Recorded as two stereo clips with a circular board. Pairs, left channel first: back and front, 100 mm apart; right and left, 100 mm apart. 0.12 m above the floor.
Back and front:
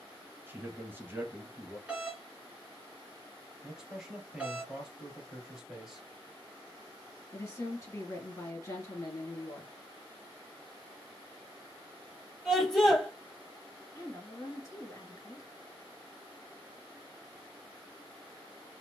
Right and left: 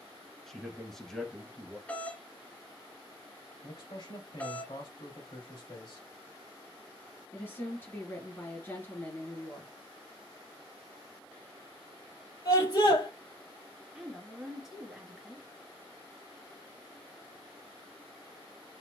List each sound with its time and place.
0.5 s a man speaking: 15° right, 1.4 m
1.9 s a doorbell: 55° right, 1.6 m
3.6 s a man speaking: 85° right, 2 m
7.3 s a woman speaking: 140° right, 2 m
12.4 s a scream: 100° right, 2.5 m
13.9 s a woman speaking: 170° left, 1.6 m